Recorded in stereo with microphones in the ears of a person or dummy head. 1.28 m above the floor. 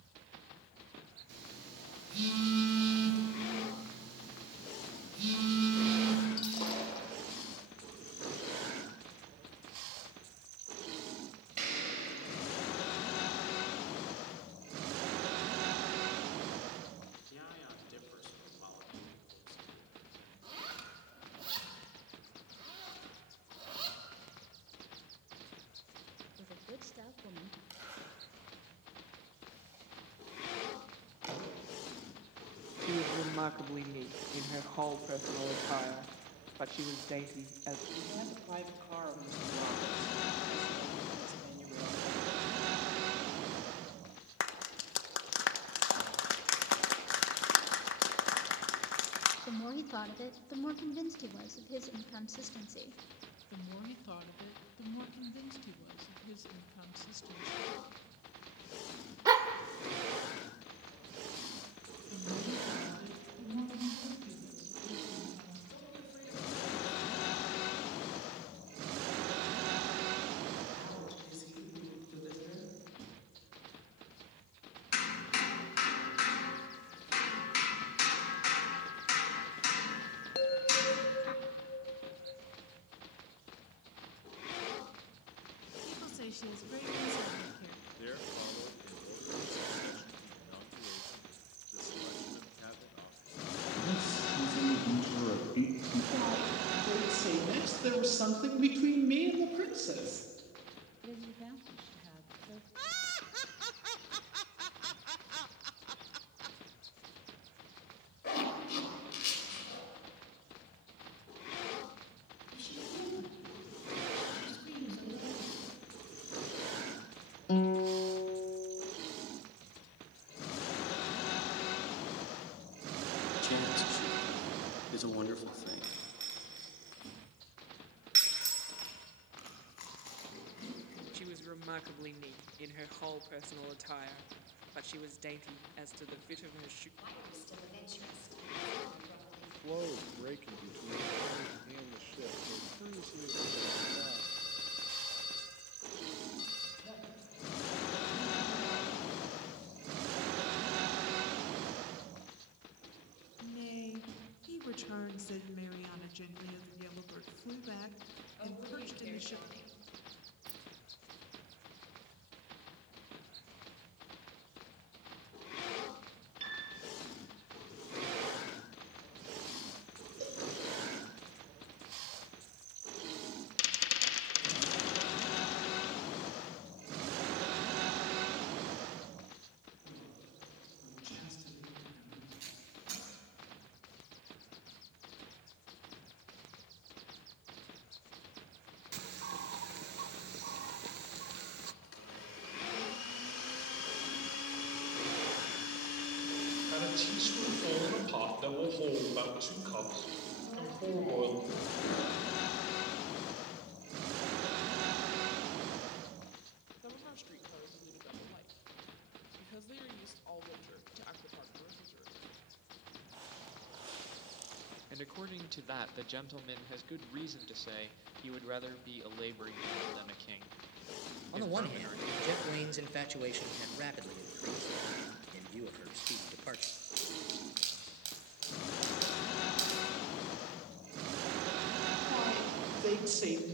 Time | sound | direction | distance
1.3 | a phone buzzing | 70° right (ahead or behind) | 10 m
6.4 | breaking glass | 30° left (ahead or behind) | 7 m
11.6 | an explosion | 45° right (ahead or behind) | 7 m
17.3 | a man speaking | 85° left | 3 m
20.4 | a zipper | 30° right (ahead or behind) | 3.5 m
26.4 | a woman speaking | 40° right (ahead or behind) | 1.0 m
27.7 | a zipper | 15° right (ahead or behind) | 5.5 m
32.8 | a woman speaking | 20° right (ahead or behind) | 0.7 m
37.9 | a woman speaking | 40° right (ahead or behind) | 2.5 m
44.4 | a clap | 65° left (ahead or behind) | 1.2 m
49.5 | a woman speaking | 15° left (ahead or behind) | 1.1 m
53.5 | a woman speaking | 75° left (ahead or behind) | 1.1 m
59.2 | a dog barking | 20° right (ahead or behind) | 1.7 m
62.1 | a woman speaking | 40° right (ahead or behind) | 9 m
65.7 | a man speaking | 85° left | 9.5 m
70.8 | a woman speaking | 65° left (ahead or behind) | 7.5 m
74.9 | hammering | 55° left (ahead or behind) | 1.4 m
80.3 | a bell | 60° left (ahead or behind) | 0.9 m
85.8 | a woman speaking | 75° left (ahead or behind) | 1.3 m
88.0 | a man speaking | 65° left (ahead or behind) | 1.0 m
93.8 | a man speaking | 35° left (ahead or behind) | 1.9 m
96.1 | a woman speaking | 40° right (ahead or behind) | 2 m
101.0 | a woman speaking | 5° right (ahead or behind) | 1.6 m
102.8 | laughter | 60° right (ahead or behind) | 0.8 m
108.2 | a zipper | 60° left (ahead or behind) | 5 m
112.5 | a woman speaking | 70° left (ahead or behind) | 8 m
117.5 | a guitar | 50° left (ahead or behind) | 0.7 m
123.4 | a man speaking | 70° left (ahead or behind) | 1.9 m
125.5 | a doorbell | 20° right (ahead or behind) | 7.5 m
129.4 | chewing | 50° left (ahead or behind) | 8.5 m
131.1 | a woman speaking | 50° right (ahead or behind) | 0.7 m
137.0 | a woman speaking | 55° left (ahead or behind) | 5.5 m
139.4 | a man speaking | 40° right (ahead or behind) | 0.6 m
143.3 | a ringtone | 30° left (ahead or behind) | 6.5 m
146.8 | a man speaking | 10° left (ahead or behind) | 7.5 m
153.4 | a woman speaking | 80° left | 1.4 m
158.4 | a woman speaking | 60° left (ahead or behind) | 3.5 m
160.5 | keys jangling | 5° left (ahead or behind) | 0.9 m
166.4 | a piano | 35° right (ahead or behind) | 7 m
170.2 | a cowbell | 80° right | 3 m
173.6 | a rattle | 70° left (ahead or behind) | 0.8 m
179.8 | a man speaking | 85° left | 9.5 m
182.3 | tape being pulled | 60° right (ahead or behind) | 9 m
188.9 | a bird | 55° right (ahead or behind) | 0.8 m
191.8 | a blender | 85° left | 3 m
196.7 | a man speaking | 25° right (ahead or behind) | 4.5 m
200.3 | a woman speaking | 60° left (ahead or behind) | 9.5 m
201.8 | a thud | 80° left | 6 m
206.8 | a woman speaking | 55° left (ahead or behind) | 1.2 m
213.1 | footsteps | 20° right (ahead or behind) | 4 m
214.9 | a man speaking | 25° right (ahead or behind) | 0.7 m
221.3 | a man speaking | 55° right (ahead or behind) | 1.1 m
226.1 | a pop | 50° right (ahead or behind) | 5 m
232.1 | a woman speaking | 50° right (ahead or behind) | 3.5 m